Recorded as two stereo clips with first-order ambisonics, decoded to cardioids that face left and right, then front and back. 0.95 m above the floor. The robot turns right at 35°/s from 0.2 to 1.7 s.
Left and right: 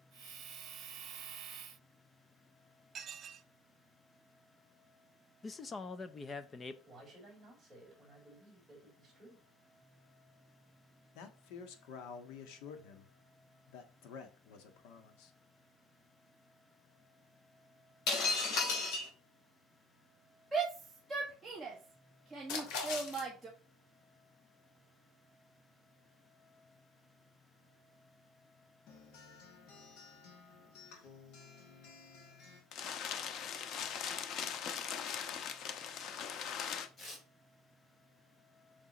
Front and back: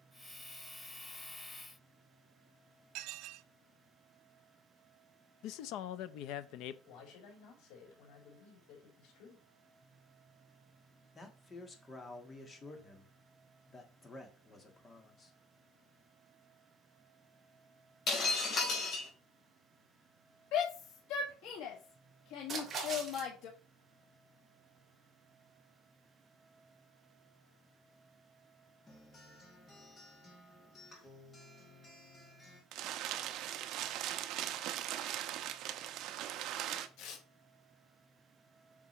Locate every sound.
3.0 s dishes clattering: 150° right, 0.5 m
5.4 s a man speaking: 20° left, 0.6 m
6.8 s a man speaking: 10° right, 4 m
11.2 s a man speaking: 70° left, 1.5 m
18.1 s breaking glass: 55° left, 3.5 m
20.5 s a shout: straight ahead, 1.9 m
22.5 s a splash: 110° left, 2.5 m
28.9 s a guitar: 65° left, 2.5 m
32.7 s crumpling: 140° left, 0.7 m
37.0 s tearing paper: 25° left, 2 m